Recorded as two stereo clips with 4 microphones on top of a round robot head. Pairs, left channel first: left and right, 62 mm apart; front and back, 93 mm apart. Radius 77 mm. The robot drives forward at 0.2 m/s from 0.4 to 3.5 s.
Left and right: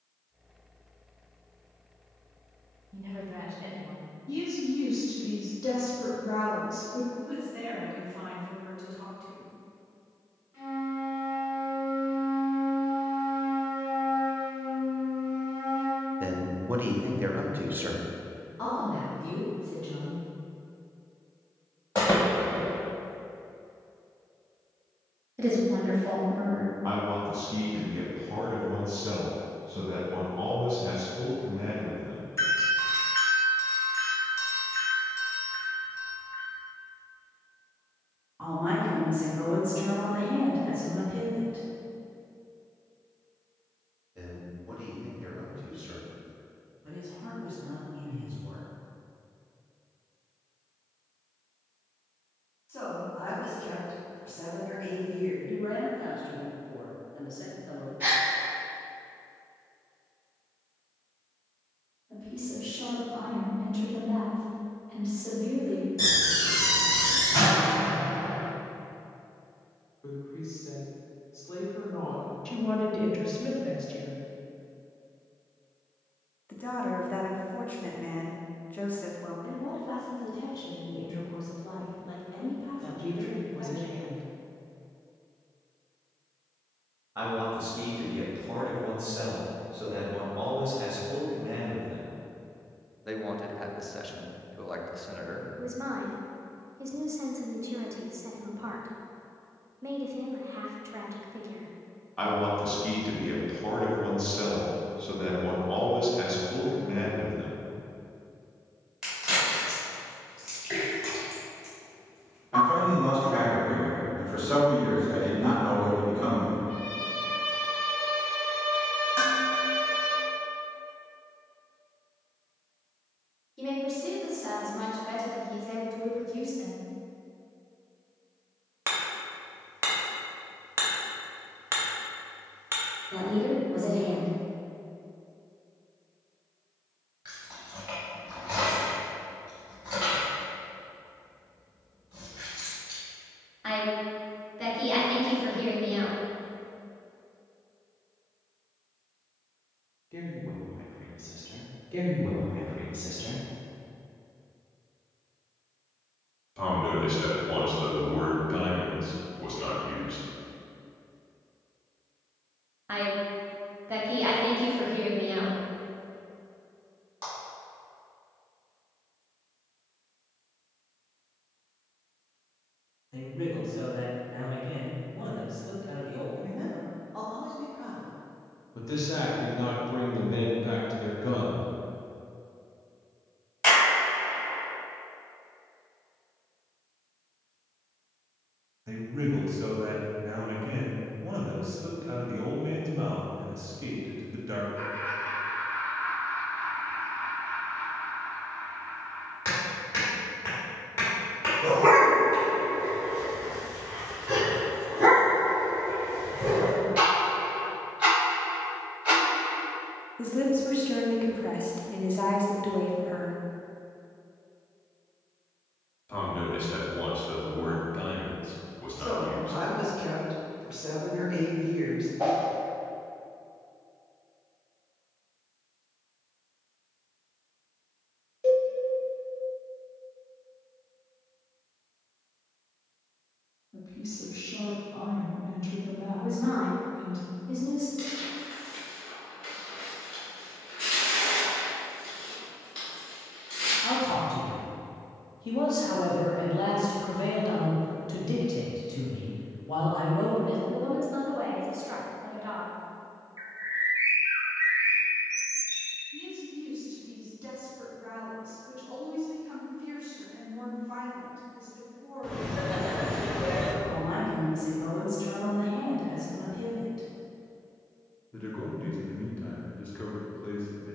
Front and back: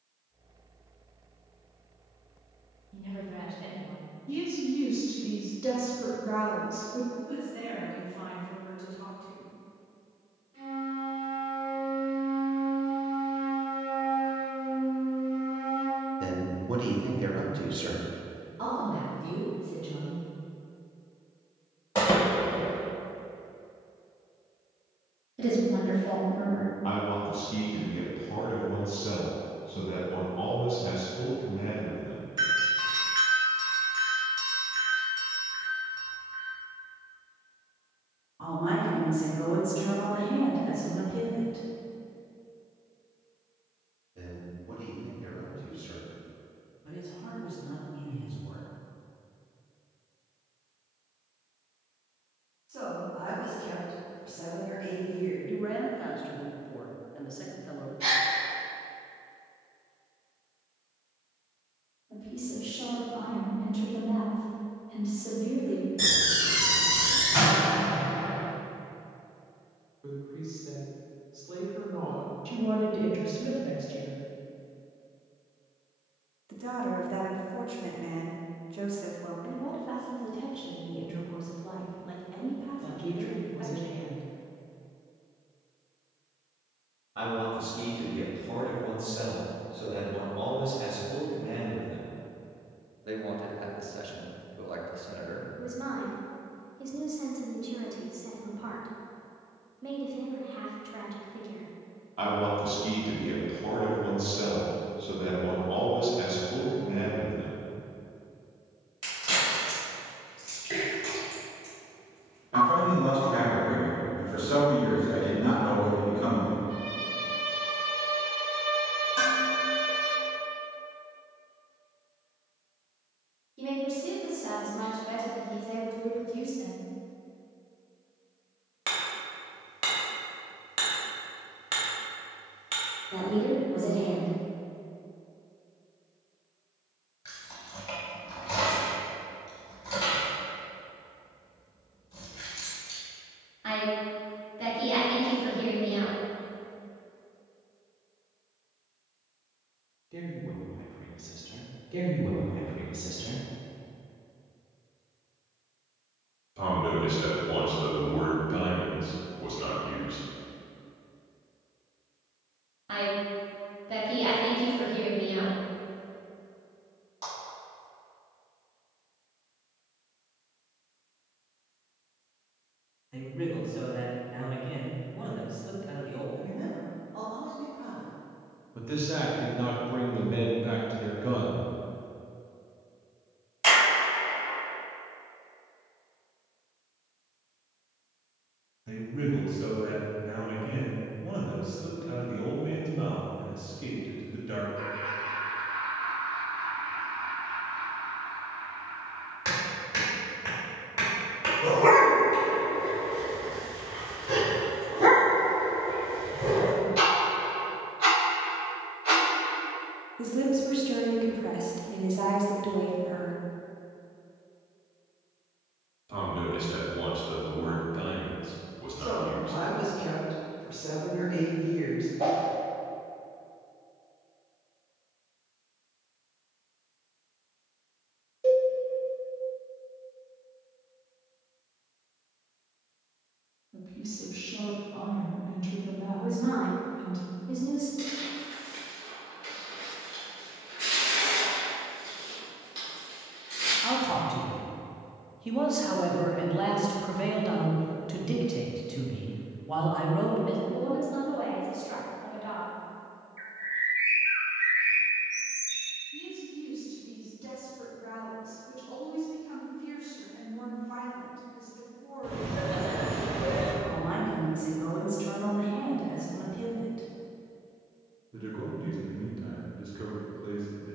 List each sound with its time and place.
2.9 s a woman speaking: 135° right, 0.9 m; by 4.1 s 140° right, 1.0 m
4.3 s a woman speaking: 110° left, 0.8 m
7.2 s a woman speaking: 175° right, 1.9 m
10.5 s a flute: 150° right, 1.6 m
16.2 s a man speaking: 150° right, 0.5 m
18.6 s a woman speaking: 160° left, 0.9 m
21.9 s a door slam: 40° left, 0.7 m
25.4 s a woman speaking: 140° right, 1.4 m
26.8 s a man speaking: 25° right, 0.6 m
32.4 s a doorbell: 135° left, 0.7 m
38.4 s a woman speaking: 155° right, 1.7 m
44.1 s a man speaking: 170° right, 1.8 m
46.8 s a man speaking: 150° right, 2.0 m
52.7 s a woman speaking: 150° left, 1.5 m
55.5 s a woman speaking: 80° left, 0.7 m
58.0 s a gasp: 150° right, 1.1 m
62.1 s a woman speaking: 175° left, 2.0 m
66.0 s a door slam: 125° left, 1.3 m
70.0 s a woman speaking: 135° left, 1.1 m
72.5 s a woman speaking: 170° left, 0.9 m
76.5 s a woman speaking: 155° left, 0.6 m
79.4 s a woman speaking: 100° left, 0.8 m
82.8 s a woman speaking: 170° left, 0.8 m
87.2 s a man speaking: 150° right, 0.9 m
93.0 s a man speaking: straight behind, 0.5 m
95.6 s a woman speaking: 130° right, 0.6 m
102.2 s a man speaking: 170° left, 1.0 m
109.0 s a crack: 165° right, 1.5 m
112.5 s a man speaking: 170° left, 1.8 m
116.7 s a violin: 160° left, 0.9 m
119.2 s dishes clattering: 145° right, 1.1 m
123.6 s a woman speaking: straight behind, 1.6 m
128.9 s hammering: 140° right, 0.6 m
133.1 s a woman speaking: 175° left, 2.0 m
137.2 s keys jangling: 30° right, 0.7 m
143.6 s a woman speaking: straight behind, 1.5 m
150.1 s a woman speaking: 135° left, 0.7 m
151.9 s a woman speaking: 150° left, 1.2 m
156.6 s a man speaking: 165° left, 1.2 m
162.9 s a woman speaking: 145° right, 0.9 m
167.2 s a clap: 155° right, 1.8 m
173.1 s a man speaking: 100° left, 1.0 m
176.3 s a man speaking: 175° right, 0.6 m
178.8 s a man speaking: 110° left, 0.6 m
183.6 s a clap: 160° left, 1.7 m
188.9 s a man speaking: 135° right, 0.6 m
194.8 s laughter: 150° left, 1.1 m
199.4 s hammering: 135° left, 1.3 m
201.6 s a dog barking: 145° right, 1.5 m
207.0 s ticking: 160° right, 1.3 m
210.2 s a woman speaking: 150° left, 0.5 m
216.1 s a man speaking: 155° left, 1.0 m
219.0 s a woman speaking: 170° right, 1.4 m
222.2 s a whoosh: 155° right, 1.2 m
228.4 s a cowbell: 150° right, 0.8 m
233.7 s a woman speaking: 130° left, 0.8 m
236.2 s a woman speaking: 165° left, 1.4 m
238.0 s tearing paper: 160° left, 1.3 m
243.8 s a man speaking: 95° left, 0.6 m
250.7 s a woman speaking: 140° right, 1.2 m
253.4 s a bird: 125° right, 0.6 m
256.1 s a woman speaking: 155° right, 1.8 m
262.2 s laughter: 170° left, 0.8 m
263.8 s a woman speaking: 100° left, 1.2 m
268.3 s a man speaking: 150° left, 0.7 m